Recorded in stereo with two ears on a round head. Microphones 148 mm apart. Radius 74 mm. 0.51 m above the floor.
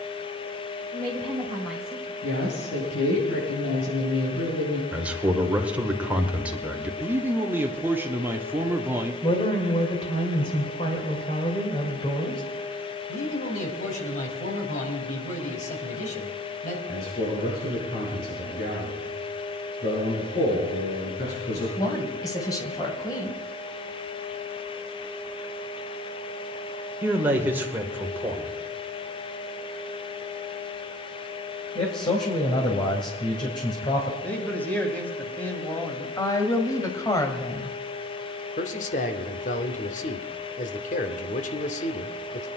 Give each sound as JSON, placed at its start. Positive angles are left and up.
{"t": 0.9, "sound": "a woman speaking", "side_deg": 10, "distance_m": 2.0}
{"t": 2.2, "sound": "a woman speaking", "side_deg": 80, "distance_m": 6.5}
{"t": 4.9, "sound": "a man speaking", "side_deg": -10, "distance_m": 2.0}
{"t": 7.0, "sound": "a man speaking", "side_deg": -10, "distance_m": 1.1}
{"t": 9.2, "sound": "a woman speaking", "side_deg": 30, "distance_m": 2.0}
{"t": 13.1, "sound": "a man speaking", "side_deg": 50, "distance_m": 4.0}
{"t": 16.9, "sound": "a man speaking", "side_deg": 55, "distance_m": 8.5}
{"t": 21.8, "sound": "a woman speaking", "side_deg": 20, "distance_m": 2.5}
{"t": 27.0, "sound": "a man speaking", "side_deg": -10, "distance_m": 2.0}
{"t": 31.8, "sound": "a man speaking", "side_deg": 30, "distance_m": 2.5}
{"t": 34.2, "sound": "a man speaking", "side_deg": 10, "distance_m": 3.0}
{"t": 36.2, "sound": "a woman speaking", "side_deg": 20, "distance_m": 2.5}
{"t": 38.6, "sound": "a man speaking", "side_deg": 45, "distance_m": 1.4}